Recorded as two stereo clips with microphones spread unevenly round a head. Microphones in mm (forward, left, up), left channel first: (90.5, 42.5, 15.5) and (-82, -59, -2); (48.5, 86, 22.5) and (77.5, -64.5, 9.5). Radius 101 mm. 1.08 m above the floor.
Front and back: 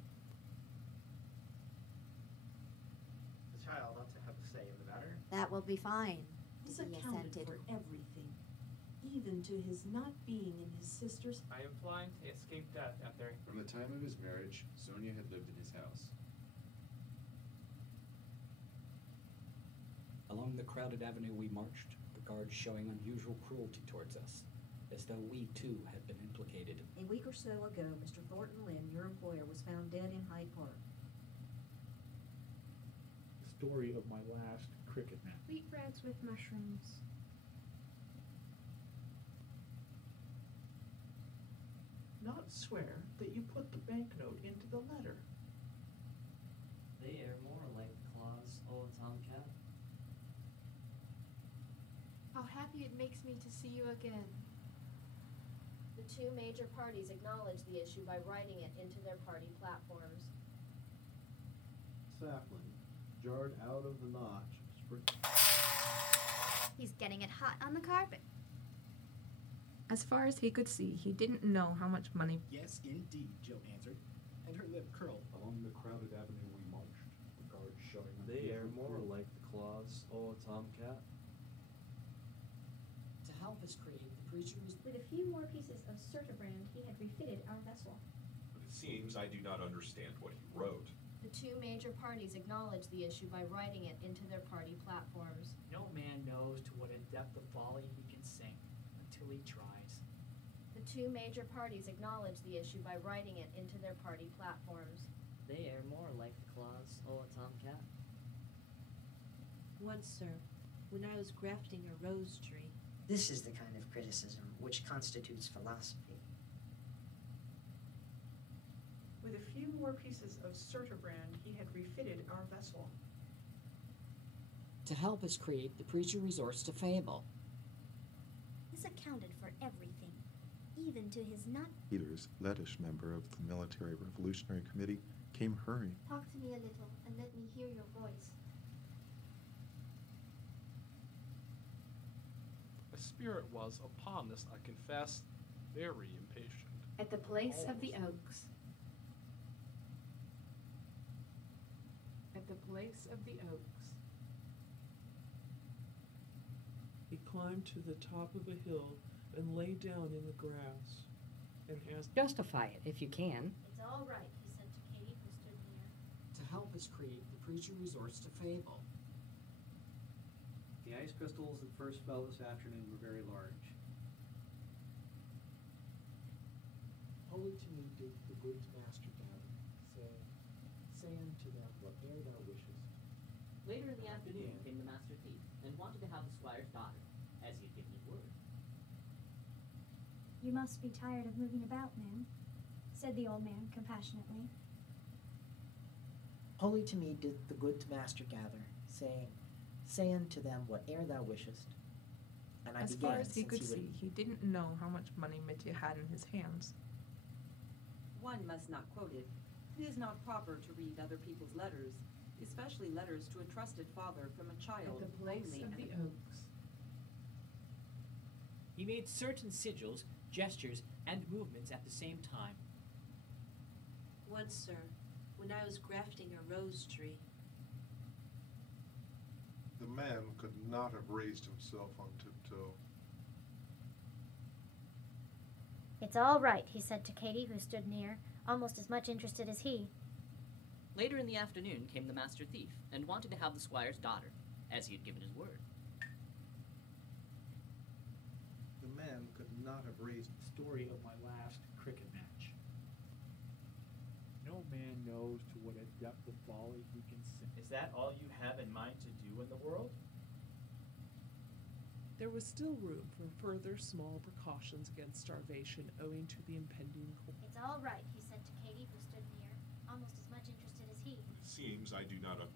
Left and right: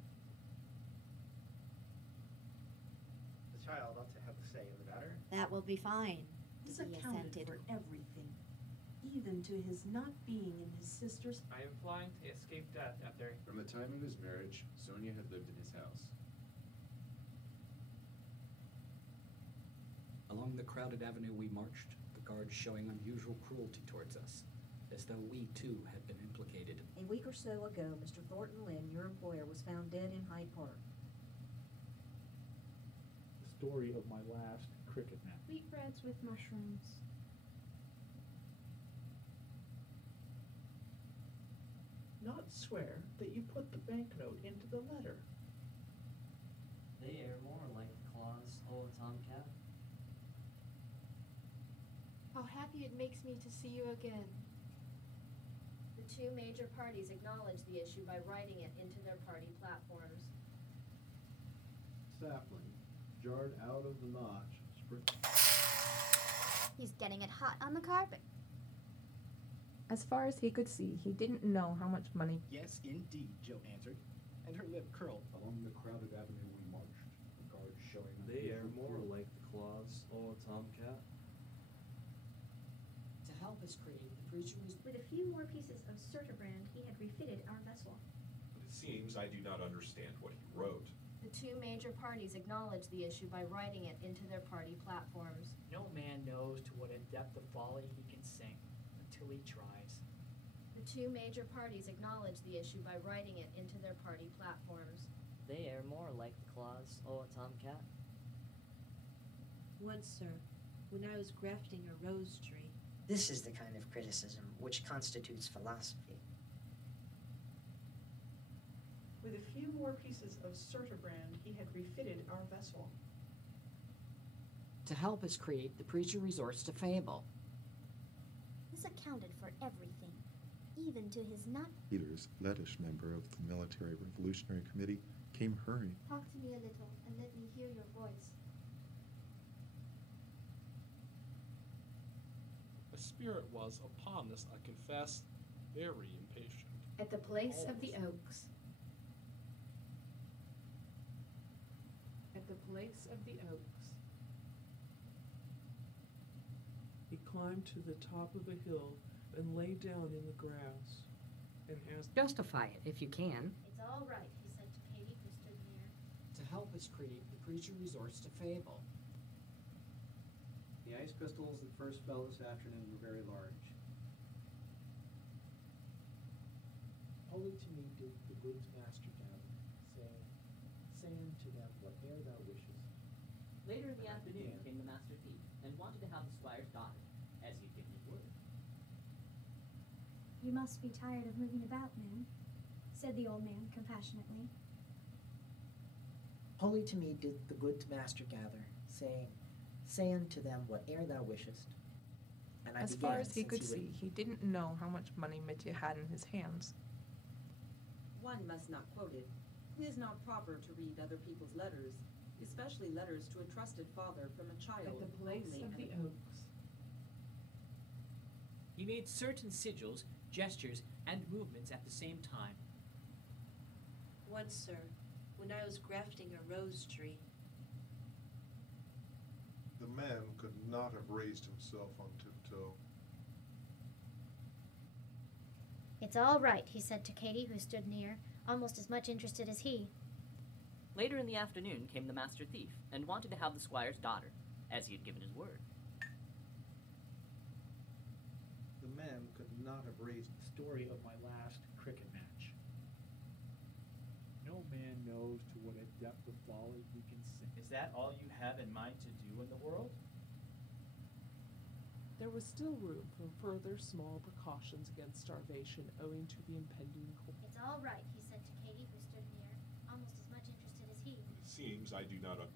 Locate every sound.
3.5 s a man speaking: 140° left, 7 m; by 5.2 s 155° left, 5.5 m
5.3 s a woman speaking: 45° right, 1.0 m
6.6 s a woman speaking: 100° left, 4.5 m
11.5 s a man speaking: 135° left, 5.5 m
13.5 s a man speaking: 155° left, 2.5 m
20.3 s a man speaking: 90° right, 1.3 m
27.0 s a woman speaking: 45° left, 2 m
33.4 s a man speaking: 165° left, 0.6 m
35.5 s a woman speaking: 160° left, 1.0 m
42.2 s a woman speaking: 165° left, 4 m
46.9 s a man speaking: 155° left, 7.5 m
52.3 s a woman speaking: 60° left, 2 m
56.0 s a woman speaking: 105° left, 4.5 m
62.1 s a man speaking: 140° left, 6.5 m
65.1 s a camera shutter: 55° right, 1.2 m
66.8 s a woman speaking: 15° right, 0.9 m
69.9 s a woman speaking: straight behind, 0.5 m
72.5 s a man speaking: 15° left, 1.8 m
75.3 s a man speaking: 130° left, 4 m
78.2 s a man speaking: 140° left, 1.0 m
83.2 s a woman speaking: 150° left, 7 m
84.8 s a woman speaking: 90° left, 3 m
88.5 s a man speaking: 130° left, 4.5 m
91.2 s a woman speaking: 25° left, 2.5 m
95.7 s a man speaking: 60° left, 3.5 m
100.7 s a woman speaking: 115° left, 1.7 m
105.4 s a man speaking: 10° left, 0.8 m
109.8 s a woman speaking: 110° right, 0.9 m
113.1 s a man speaking: 10° left, 1.9 m
119.2 s a woman speaking: 150° left, 7.5 m
124.9 s a woman speaking: 150° right, 0.6 m
128.7 s a woman speaking: 20° right, 1.3 m
131.9 s a man speaking: 60° right, 0.6 m
136.1 s a woman speaking: 125° left, 3 m
142.9 s a man speaking: 55° right, 0.9 m
147.0 s a woman speaking: 110° left, 2.5 m
152.3 s a woman speaking: 115° right, 1.2 m
157.1 s a woman speaking: 155° left, 0.8 m
162.2 s a man speaking: 100° right, 0.6 m
163.6 s a woman speaking: 150° left, 6 m
166.3 s a woman speaking: 165° right, 1.8 m
170.8 s a man speaking: 130° left, 3 m
177.3 s a man speaking: 150° left, 5 m
183.7 s a man speaking: 135° left, 3 m
190.4 s a woman speaking: 125° left, 5.5 m
196.6 s a man speaking: 90° left, 1.3 m
202.8 s a woman speaking: 5° left, 0.9 m
208.2 s a woman speaking: 130° left, 3 m
214.8 s a woman speaking: 170° left, 4.5 m
218.8 s a man speaking: 100° right, 1.1 m
224.3 s a woman speaking: 75° left, 3.5 m
229.8 s a man speaking: 115° left, 2.5 m
236.0 s a woman speaking: 135° left, 0.5 m
240.9 s a man speaking: 25° left, 0.9 m
246.0 s tapping: 15° left, 1.6 m
248.8 s a man speaking: 175° right, 3 m
250.4 s a man speaking: 80° left, 2.5 m
254.4 s a man speaking: 55° right, 1.0 m
257.6 s a man speaking: 140° left, 4.5 m
262.2 s a woman speaking: 170° left, 0.5 m
267.4 s a woman speaking: 125° left, 2.5 m
271.3 s a man speaking: 145° right, 1.4 m